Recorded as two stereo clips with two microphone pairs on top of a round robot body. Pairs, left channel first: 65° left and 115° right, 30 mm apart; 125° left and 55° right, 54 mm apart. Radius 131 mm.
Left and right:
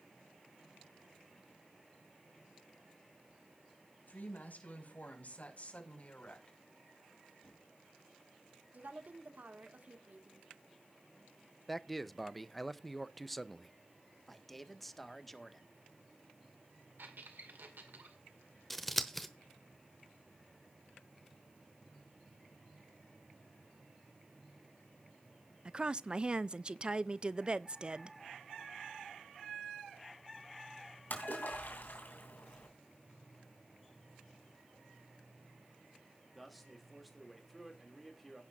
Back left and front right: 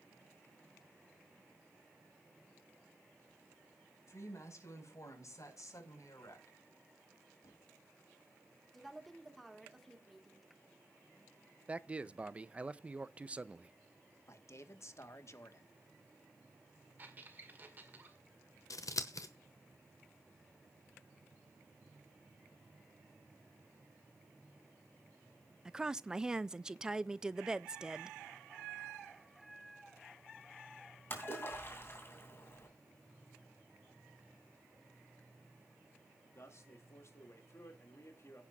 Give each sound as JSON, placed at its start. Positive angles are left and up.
{"t": 4.1, "sound": "a woman speaking", "azimuth_deg": 95, "distance_m": 6.0}
{"t": 7.4, "sound": "typing on a keyboard", "azimuth_deg": 105, "distance_m": 6.0}
{"t": 8.7, "sound": "a woman speaking", "azimuth_deg": -145, "distance_m": 1.9}
{"t": 11.7, "sound": "a man speaking", "azimuth_deg": -20, "distance_m": 0.8}
{"t": 14.3, "sound": "a man speaking", "azimuth_deg": 150, "distance_m": 1.7}
{"t": 17.0, "sound": "a squeak", "azimuth_deg": -110, "distance_m": 2.0}
{"t": 18.7, "sound": "scissors", "azimuth_deg": 150, "distance_m": 1.0}
{"t": 25.6, "sound": "a woman speaking", "azimuth_deg": -130, "distance_m": 0.6}
{"t": 31.1, "sound": "a splash", "azimuth_deg": 80, "distance_m": 3.0}
{"t": 36.4, "sound": "a man speaking", "azimuth_deg": 155, "distance_m": 2.5}